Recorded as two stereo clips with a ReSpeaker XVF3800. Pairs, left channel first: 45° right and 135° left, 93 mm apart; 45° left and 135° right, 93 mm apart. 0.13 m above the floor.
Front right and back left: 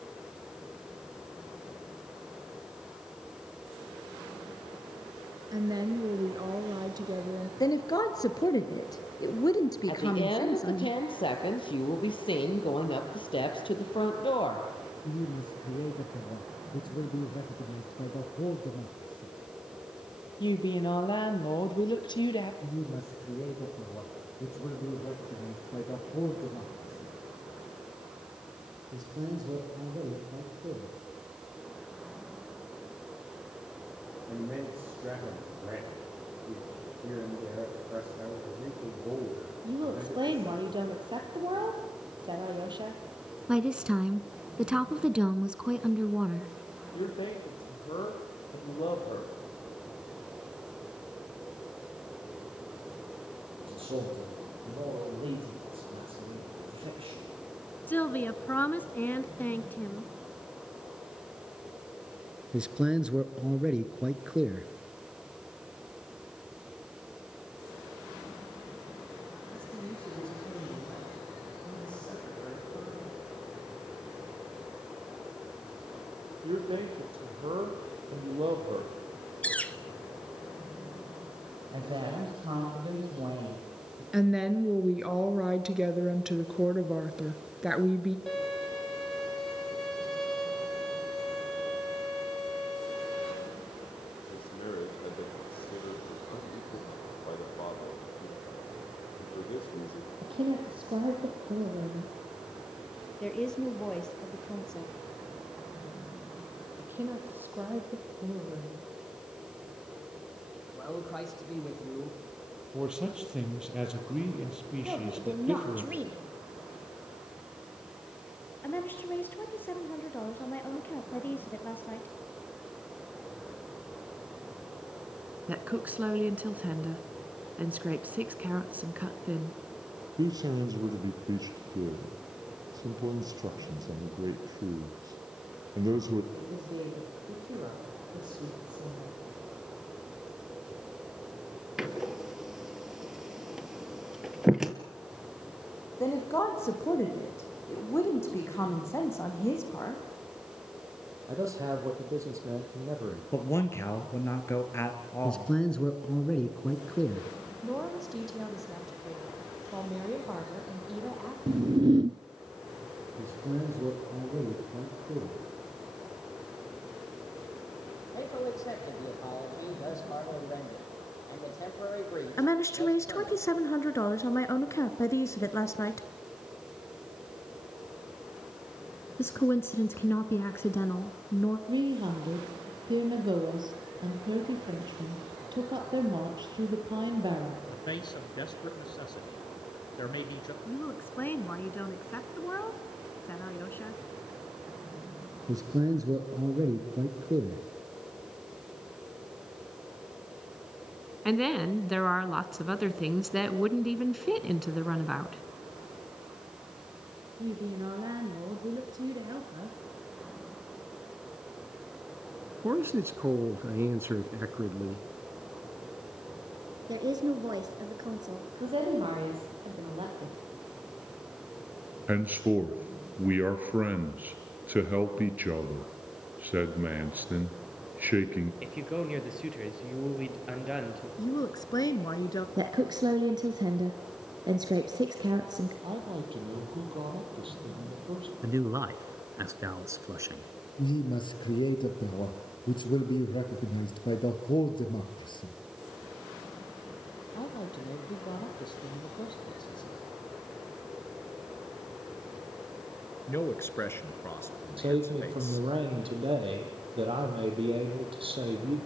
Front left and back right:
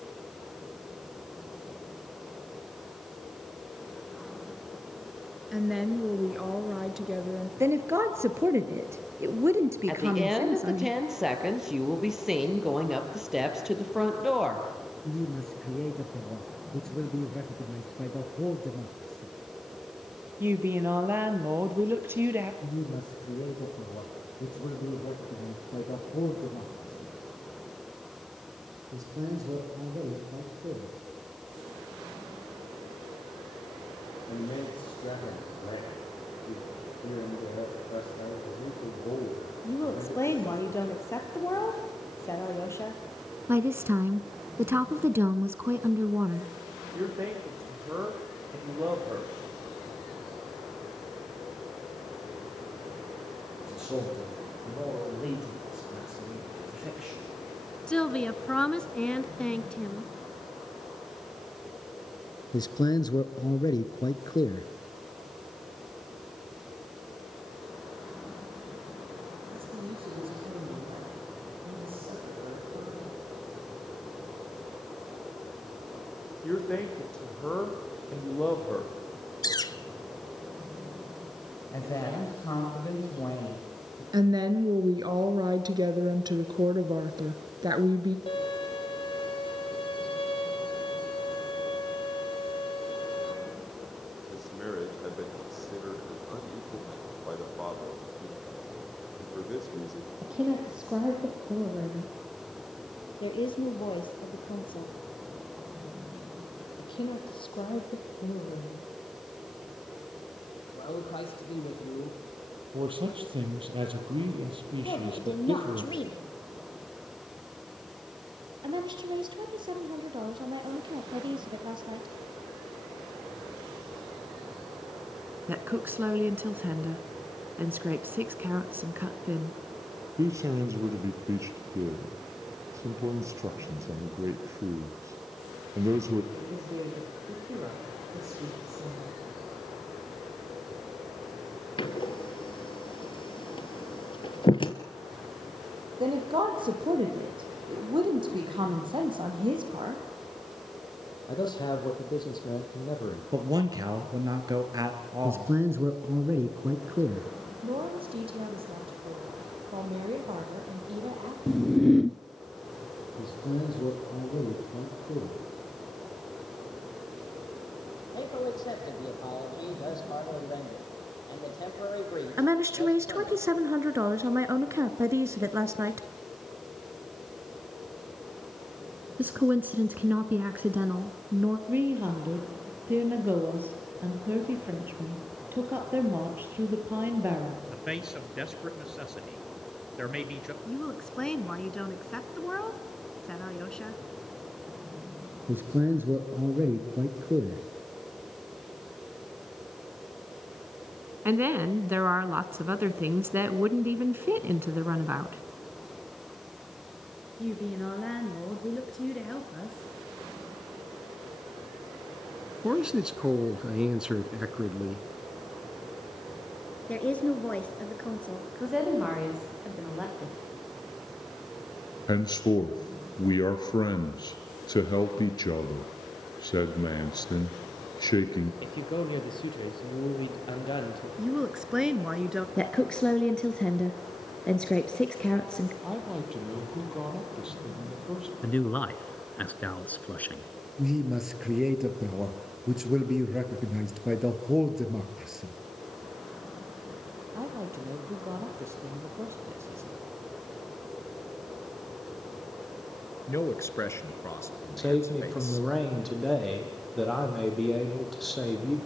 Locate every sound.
5.5 s a woman speaking: 140° left, 1.7 m
7.6 s a woman speaking: 80° right, 2.5 m
9.9 s a woman speaking: 50° right, 3.5 m
15.0 s a man speaking: 40° right, 1.8 m
20.4 s a woman speaking: 70° right, 2.5 m
22.6 s a man speaking: 20° left, 5.5 m
28.9 s a man speaking: 175° left, 6 m
34.3 s a man speaking: 60° left, 6.5 m
39.6 s a woman speaking: 105° left, 4 m
43.5 s a woman speaking: 160° right, 1.3 m
46.9 s a man speaking: 70° right, 7 m
53.6 s a man speaking: 140° left, 9.5 m
57.9 s a woman speaking: 15° right, 1.1 m
62.5 s a man speaking: 55° left, 1.5 m
69.5 s a man speaking: 125° right, 9.5 m
76.4 s a man speaking: 130° left, 5.5 m
79.4 s a bird: 25° left, 0.9 m
81.7 s a woman speaking: 100° left, 9.5 m
84.1 s a woman speaking: 145° right, 1.9 m
88.3 s a violin: 40° left, 5.5 m
94.3 s a man speaking: 45° right, 4.5 m
100.2 s a woman speaking: 145° left, 4 m
103.2 s a woman speaking: 35° left, 2.5 m
106.8 s a woman speaking: 65° left, 4.5 m
110.8 s a man speaking: 40° left, 5 m
112.7 s a man speaking: 145° right, 4.5 m
114.8 s a woman speaking: 65° left, 4 m
118.6 s a woman speaking: 110° right, 2.5 m
125.5 s a woman speaking: 175° right, 1.2 m
130.2 s a man speaking: 170° left, 2.5 m
136.3 s a woman speaking: 175° left, 9 m
141.8 s a door slam: 50° left, 1.6 m
146.0 s a woman speaking: 105° right, 5 m
151.3 s a man speaking: 80° left, 3 m
153.3 s a man speaking: 100° right, 2.5 m
155.2 s a man speaking: 115° right, 1.9 m
157.6 s a woman speaking: 140° right, 5.5 m
161.5 s a whoosh: 135° left, 0.6 m
163.2 s a man speaking: 75° left, 5.5 m
168.1 s a man speaking: 5° left, 6 m
172.4 s a woman speaking: 90° right, 1.7 m
179.2 s a woman speaking: 80° right, 1.2 m
181.7 s a woman speaking: 160° left, 3.5 m
187.7 s a man speaking: 50° right, 2.5 m
190.7 s a woman speaking: 25° right, 1.7 m
195.5 s a man speaking: 165° left, 2.0 m
201.2 s a woman speaking: 140° right, 1.2 m
207.4 s a woman speaking: 130° left, 2 m
212.6 s a man speaking: 150° left, 1.2 m
216.9 s a woman speaking: 115° left, 2.5 m
218.6 s a woman speaking: 145° left, 9 m
222.1 s a man speaking: 65° left, 2 m
228.6 s a man speaking: 55° left, 3.5 m
231.2 s a woman speaking: 55° right, 1.6 m
232.6 s a woman speaking: 125° left, 1.6 m
235.8 s a woman speaking: 145° left, 4.5 m
238.4 s a man speaking: 105° left, 1.3 m
240.8 s a man speaking: 50° right, 3 m
247.3 s a woman speaking: 75° right, 3.5 m
253.3 s a man speaking: straight ahead, 1.9 m
254.8 s a man speaking: 135° left, 5 m